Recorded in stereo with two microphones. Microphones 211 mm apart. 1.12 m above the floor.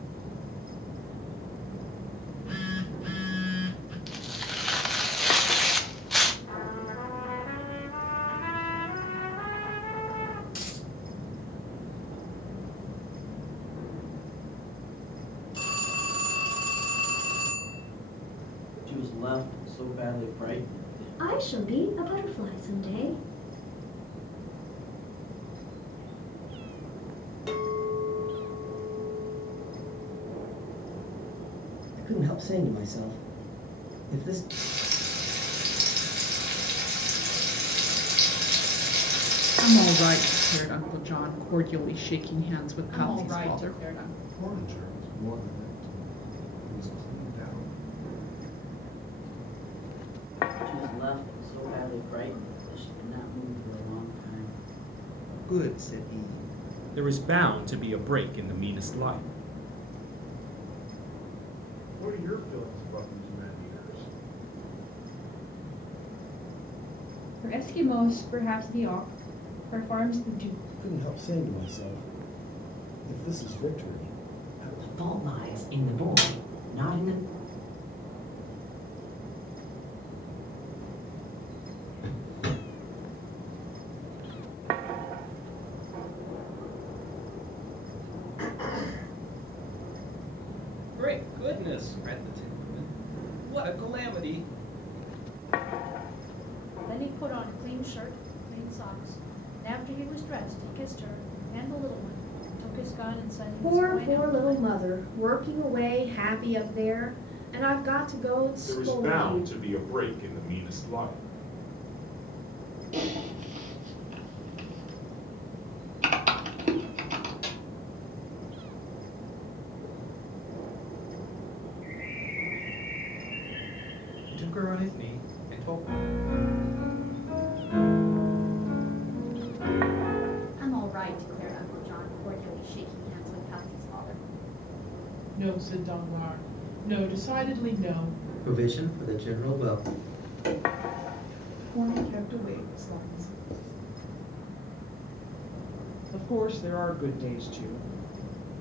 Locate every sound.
2.2 s a phone buzzing: 5° right (ahead or behind), 1.0 m
4.1 s tearing paper: centre (ahead or behind), 0.5 m
6.5 s a trumpet: 25° left (ahead or behind), 1.1 m
10.5 s a dropped coin: 40° left (ahead or behind), 1.7 m
15.5 s a phone ringing: 20° left (ahead or behind), 1.2 m
18.9 s a man speaking: 25° left (ahead or behind), 1.5 m
21.2 s a woman speaking: 80° left, 1.7 m
27.5 s a clink: centre (ahead or behind), 1.2 m
32.0 s a man speaking: 55° right (ahead or behind), 1.0 m
34.5 s frying: 50° right (ahead or behind), 1.2 m
39.6 s a woman speaking: 60° left (ahead or behind), 0.5 m
42.9 s a woman speaking: 20° left (ahead or behind), 1.8 m
44.2 s a man speaking: 15° left (ahead or behind), 2 m
50.7 s a man speaking: 70° left (ahead or behind), 1.9 m
55.5 s a woman speaking: 65° left (ahead or behind), 0.6 m
57.0 s a man speaking: 75° right (ahead or behind), 0.5 m
62.0 s a man speaking: 75° left (ahead or behind), 1.2 m
67.4 s a woman speaking: 40° left (ahead or behind), 1.0 m
70.7 s a man speaking: 35° left (ahead or behind), 0.7 m
74.8 s a woman speaking: 70° right (ahead or behind), 1.4 m
76.2 s a snare drum: 50° right (ahead or behind), 1.1 m
82.0 s a drawer: 60° left (ahead or behind), 1.1 m
88.4 s throat clearing: 25° left (ahead or behind), 1.8 m
91.0 s a man speaking: 60° right (ahead or behind), 0.7 m
96.9 s a woman speaking: 10° left (ahead or behind), 0.9 m
103.6 s a woman speaking: 55° right (ahead or behind), 0.9 m
108.7 s a man speaking: 20° left (ahead or behind), 1.7 m
112.9 s typing on a keyboard: 35° right (ahead or behind), 0.7 m
117.4 s a snare drum: 50° left (ahead or behind), 1.2 m
121.8 s a bird: 45° left (ahead or behind), 1.5 m
124.3 s a man speaking: 85° left, 1.2 m
125.9 s a piano: 15° left (ahead or behind), 2 m
130.6 s a woman speaking: 10° left (ahead or behind), 1.5 m
135.4 s a woman speaking: 45° right (ahead or behind), 1.1 m
138.4 s a man speaking: 60° right (ahead or behind), 1.2 m
139.8 s tapping: 45° right (ahead or behind), 1.3 m
141.7 s a woman speaking: 85° right, 1.3 m
143.5 s writing: 55° left (ahead or behind), 0.7 m
146.1 s a woman speaking: 25° left (ahead or behind), 0.6 m